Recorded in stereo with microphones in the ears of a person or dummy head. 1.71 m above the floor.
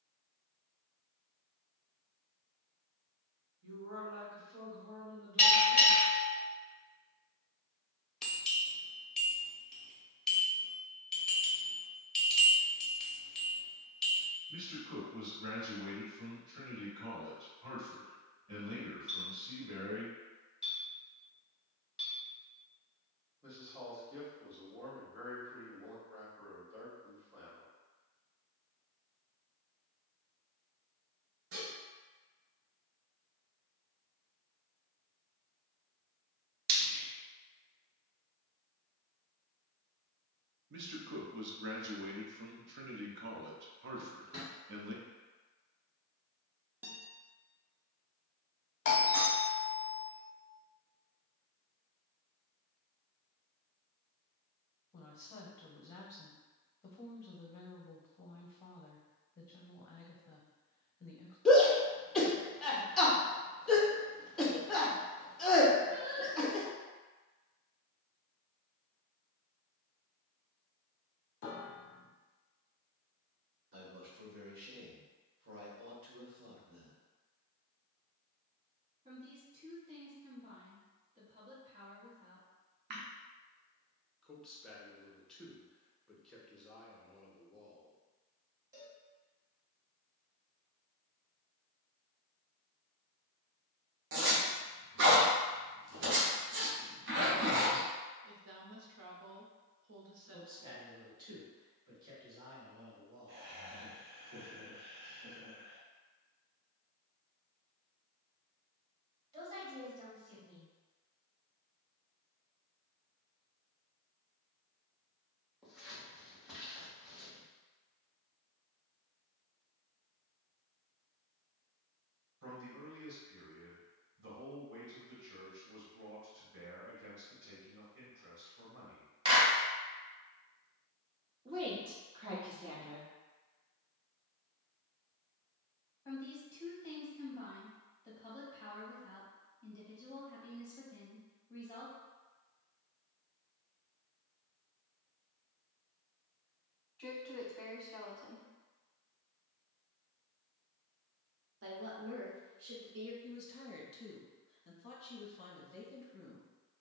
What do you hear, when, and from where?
3.6 s a woman speaking: 90° right, 1.2 m
5.4 s a bell: 10° left (ahead or behind), 1.4 m
8.2 s a bell: 5° left (ahead or behind), 0.7 m
14.5 s a man speaking: 20° right (ahead or behind), 1.9 m
19.1 s a clink: 5° right (ahead or behind), 1.9 m
23.4 s a man speaking: 15° right (ahead or behind), 1.8 m
31.5 s dishes clattering: 65° right (ahead or behind), 1.4 m
36.7 s frying: 55° right (ahead or behind), 0.6 m
40.7 s a man speaking: 60° right (ahead or behind), 0.6 m
44.0 s a drawer: 20° right (ahead or behind), 1.7 m
46.8 s a guitar: 5° right (ahead or behind), 0.7 m
48.9 s a doorbell: 35° left (ahead or behind), 0.6 m
54.9 s a woman speaking: 25° left (ahead or behind), 0.6 m
61.5 s a shout: 5° left (ahead or behind), 0.9 m
65.9 s singing: 20° right (ahead or behind), 1.8 m
71.4 s a piano: 55° left (ahead or behind), 0.5 m
73.7 s a man speaking: 60° right (ahead or behind), 1.3 m
79.0 s a woman speaking: 30° right (ahead or behind), 1.4 m
82.9 s crushing: 55° right (ahead or behind), 0.6 m
84.2 s a man speaking: 5° left (ahead or behind), 1.0 m
88.7 s a cowbell: 15° right (ahead or behind), 1.4 m
94.1 s a zipper: 65° right (ahead or behind), 1.0 m
98.2 s a woman speaking: 75° right (ahead or behind), 0.8 m
100.3 s a man speaking: 20° right (ahead or behind), 2.0 m
103.3 s laughter: 55° right (ahead or behind), 1.1 m
109.3 s a woman speaking: 20° right (ahead or behind), 2.0 m
115.6 s scissors: centre (ahead or behind), 1.2 m
122.4 s a man speaking: 70° right (ahead or behind), 1.4 m
129.2 s a clap: 25° right (ahead or behind), 2.0 m
131.4 s a woman speaking: 20° right (ahead or behind), 1.3 m
136.1 s a woman speaking: 15° left (ahead or behind), 1.7 m
147.0 s a woman speaking: 5° left (ahead or behind), 0.6 m
151.6 s a woman speaking: 65° right (ahead or behind), 1.0 m
153.2 s a woman speaking: 40° left (ahead or behind), 1.0 m